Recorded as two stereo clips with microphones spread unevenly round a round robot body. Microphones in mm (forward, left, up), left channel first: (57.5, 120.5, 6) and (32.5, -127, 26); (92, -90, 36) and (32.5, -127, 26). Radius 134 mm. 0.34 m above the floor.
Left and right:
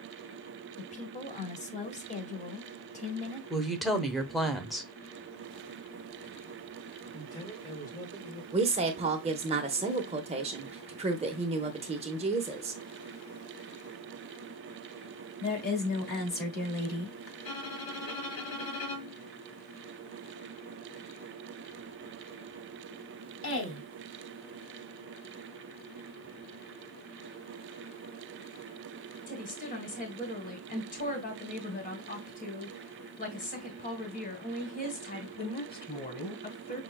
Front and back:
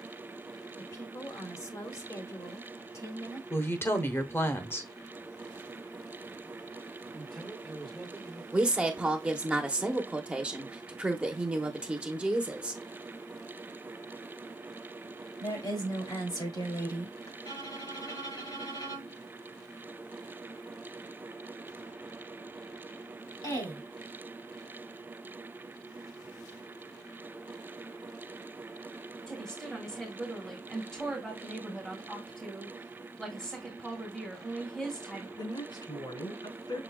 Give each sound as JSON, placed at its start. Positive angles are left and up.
{"t": 0.8, "sound": "a woman speaking", "azimuth_deg": 45, "distance_m": 1.4}
{"t": 3.5, "sound": "a woman speaking", "azimuth_deg": 5, "distance_m": 0.9}
{"t": 7.1, "sound": "a man speaking", "azimuth_deg": 145, "distance_m": 1.4}
{"t": 8.5, "sound": "a woman speaking", "azimuth_deg": -135, "distance_m": 1.0}
{"t": 15.4, "sound": "a woman speaking", "azimuth_deg": 45, "distance_m": 2.0}
{"t": 17.4, "sound": "a violin", "azimuth_deg": 55, "distance_m": 4.0}
{"t": 23.4, "sound": "a woman speaking", "azimuth_deg": 60, "distance_m": 3.0}
{"t": 29.3, "sound": "a woman speaking", "azimuth_deg": 125, "distance_m": 1.5}
{"t": 35.4, "sound": "a woman speaking", "azimuth_deg": 35, "distance_m": 3.5}